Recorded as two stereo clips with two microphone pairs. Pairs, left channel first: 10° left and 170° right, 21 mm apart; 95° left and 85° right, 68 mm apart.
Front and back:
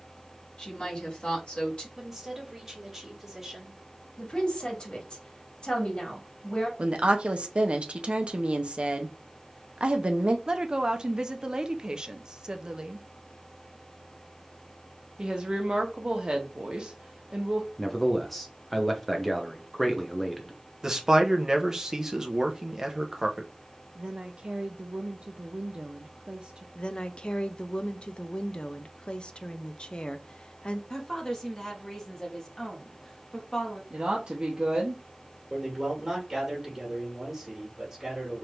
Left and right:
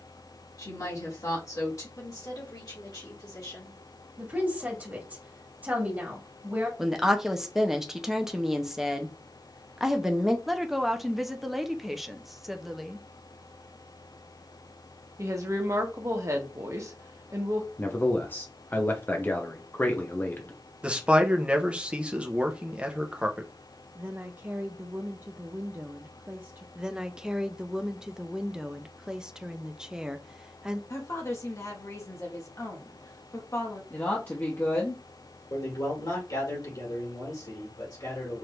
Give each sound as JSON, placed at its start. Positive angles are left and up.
{"t": 0.6, "sound": "a woman speaking", "azimuth_deg": 60, "distance_m": 2.5}
{"t": 2.0, "sound": "a woman speaking", "azimuth_deg": 115, "distance_m": 1.9}
{"t": 4.2, "sound": "a woman speaking", "azimuth_deg": -25, "distance_m": 1.9}
{"t": 6.8, "sound": "a woman speaking", "azimuth_deg": -170, "distance_m": 0.7}
{"t": 10.5, "sound": "a woman speaking", "azimuth_deg": -170, "distance_m": 0.6}
{"t": 15.2, "sound": "a woman speaking", "azimuth_deg": -120, "distance_m": 1.2}
{"t": 17.8, "sound": "a man speaking", "azimuth_deg": 85, "distance_m": 0.7}
{"t": 20.8, "sound": "a man speaking", "azimuth_deg": -135, "distance_m": 0.8}
{"t": 23.9, "sound": "a woman speaking", "azimuth_deg": -145, "distance_m": 0.5}
{"t": 26.8, "sound": "a woman speaking", "azimuth_deg": -10, "distance_m": 0.5}
{"t": 30.9, "sound": "a woman speaking", "azimuth_deg": 70, "distance_m": 1.3}
{"t": 33.9, "sound": "a woman speaking", "azimuth_deg": 155, "distance_m": 1.0}
{"t": 35.5, "sound": "a man speaking", "azimuth_deg": 115, "distance_m": 2.5}